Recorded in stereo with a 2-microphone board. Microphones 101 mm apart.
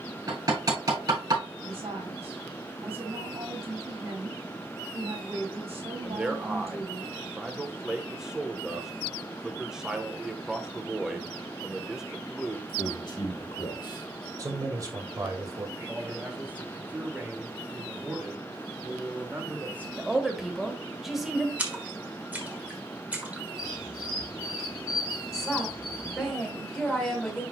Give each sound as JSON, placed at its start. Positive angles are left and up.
{"t": 0.3, "sound": "hammering", "side_deg": -40, "distance_m": 5.0}
{"t": 1.6, "sound": "a woman speaking", "side_deg": -65, "distance_m": 5.5}
{"t": 6.0, "sound": "a man speaking", "side_deg": -5, "distance_m": 1.1}
{"t": 12.7, "sound": "a man speaking", "side_deg": 55, "distance_m": 1.7}
{"t": 14.4, "sound": "a man speaking", "side_deg": -35, "distance_m": 1.9}
{"t": 15.8, "sound": "a man speaking", "side_deg": -20, "distance_m": 1.8}
{"t": 20.0, "sound": "a woman speaking", "side_deg": 0, "distance_m": 1.5}
{"t": 21.6, "sound": "a splash", "side_deg": -15, "distance_m": 1.4}
{"t": 23.6, "sound": "a squeak", "side_deg": -60, "distance_m": 5.0}
{"t": 25.3, "sound": "a woman speaking", "side_deg": 15, "distance_m": 2.0}